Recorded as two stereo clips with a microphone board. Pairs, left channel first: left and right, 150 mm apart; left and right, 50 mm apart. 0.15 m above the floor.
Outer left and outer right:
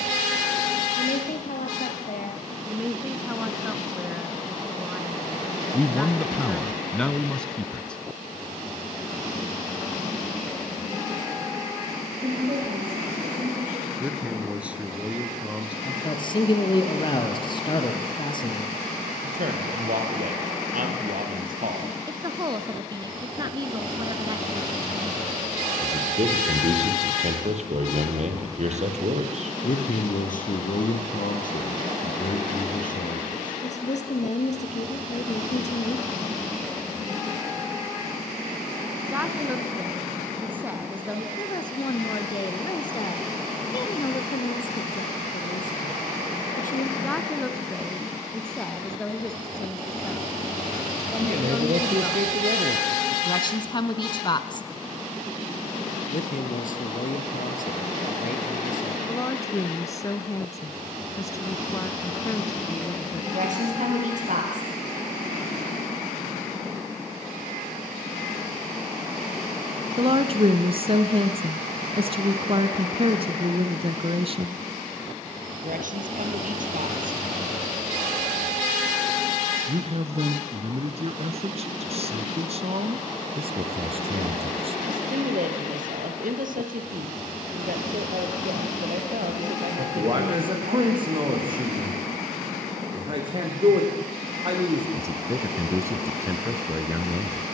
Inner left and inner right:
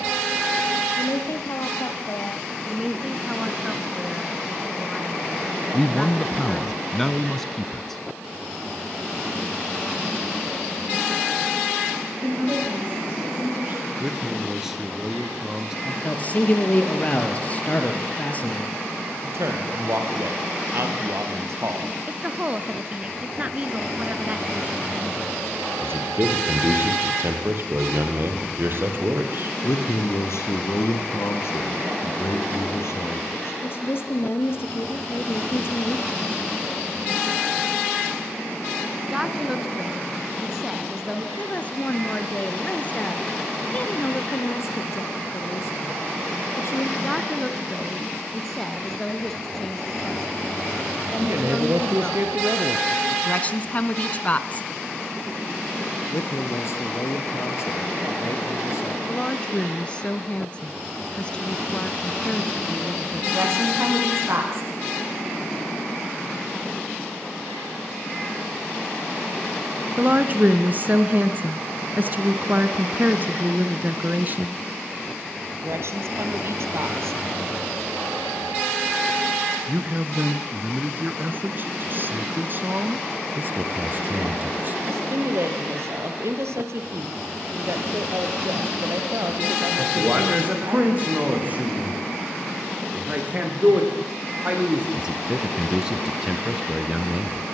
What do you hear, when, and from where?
1.0 s a woman speaking: 65° left (ahead or behind), 4.5 m
2.7 s a woman speaking: 10° right (ahead or behind), 1.5 m
5.7 s a man speaking: 5° left (ahead or behind), 1.0 m
12.2 s a woman speaking: 35° right (ahead or behind), 8.5 m
14.0 s a man speaking: 10° right (ahead or behind), 2.5 m
15.8 s a man speaking: 30° left (ahead or behind), 3.5 m
19.2 s a man speaking: 70° right (ahead or behind), 3.5 m
22.1 s a woman speaking: 30° right (ahead or behind), 1.6 m
25.8 s a man speaking: 50° right (ahead or behind), 4.5 m
29.6 s a man speaking: 65° left (ahead or behind), 3.5 m
33.6 s a woman speaking: 50° left (ahead or behind), 3.5 m
39.0 s a woman speaking: 10° right (ahead or behind), 1.7 m
41.4 s a woman speaking: 30° left (ahead or behind), 1.5 m
44.3 s a woman speaking: 60° left (ahead or behind), 4.5 m
47.0 s a woman speaking: 5° left (ahead or behind), 1.5 m
51.2 s a man speaking: 60° right (ahead or behind), 2.5 m
53.2 s a woman speaking: 30° left (ahead or behind), 1.8 m
56.1 s a man speaking: 60° left (ahead or behind), 3 m
59.1 s a woman speaking: 20° left (ahead or behind), 1.1 m
63.3 s a woman speaking: 55° right (ahead or behind), 9 m
70.0 s a woman speaking: 40° right (ahead or behind), 1.5 m
75.6 s a woman speaking: 60° right (ahead or behind), 3.5 m
79.7 s a man speaking: 45° right (ahead or behind), 1.7 m
83.4 s a man speaking: 40° right (ahead or behind), 2.5 m
84.9 s a woman speaking: 65° right (ahead or behind), 4 m
89.8 s a man speaking: 35° right (ahead or behind), 7.5 m
95.0 s a man speaking: 20° right (ahead or behind), 1.2 m